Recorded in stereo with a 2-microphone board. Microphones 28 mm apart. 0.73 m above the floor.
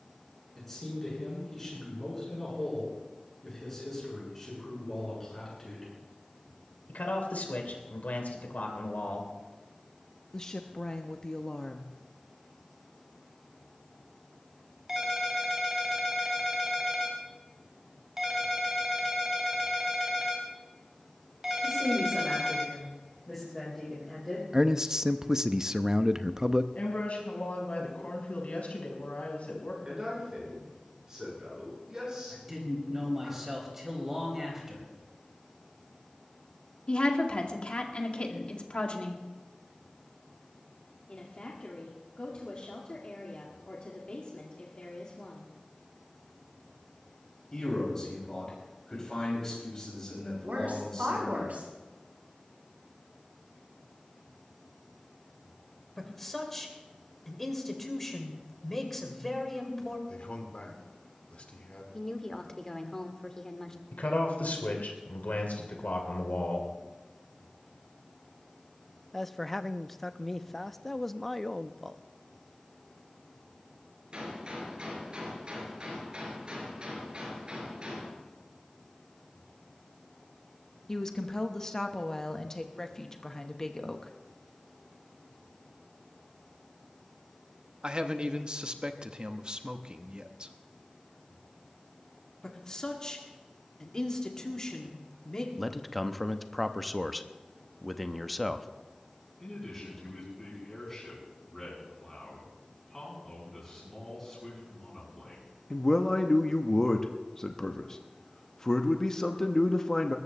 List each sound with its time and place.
0.6 s a man speaking: 10° left (ahead or behind), 9 m
6.9 s a man speaking: 75° left (ahead or behind), 3 m
10.3 s a woman speaking: 25° left (ahead or behind), 0.7 m
14.9 s a ringtone: 15° right (ahead or behind), 3 m
21.6 s a woman speaking: 5° left (ahead or behind), 4 m
24.5 s a man speaking: 20° right (ahead or behind), 0.6 m
26.8 s a woman speaking: 55° left (ahead or behind), 4.5 m
29.8 s a man speaking: 25° right (ahead or behind), 9 m
32.3 s a man speaking: 15° right (ahead or behind), 4.5 m
36.9 s a woman speaking: 45° left (ahead or behind), 2.0 m
41.1 s a woman speaking: 40° left (ahead or behind), 1.7 m
47.5 s a man speaking: 20° left (ahead or behind), 5 m
50.4 s a woman speaking: 70° right (ahead or behind), 6.5 m
56.0 s a man speaking: 10° left (ahead or behind), 2.5 m
60.1 s a man speaking: 55° left (ahead or behind), 2 m
61.9 s a woman speaking: 20° left (ahead or behind), 1.6 m
63.9 s a man speaking: 75° left (ahead or behind), 2.5 m
69.1 s a man speaking: 10° left (ahead or behind), 0.6 m
74.1 s a gunshot: 40° right (ahead or behind), 4.5 m
80.9 s a woman speaking: 20° left (ahead or behind), 1.0 m
87.8 s a man speaking: 35° right (ahead or behind), 0.9 m
92.4 s a man speaking: 30° left (ahead or behind), 2 m
95.5 s a man speaking: centre (ahead or behind), 0.8 m
99.4 s a man speaking: 15° left (ahead or behind), 6.5 m
105.7 s a man speaking: 25° left (ahead or behind), 0.8 m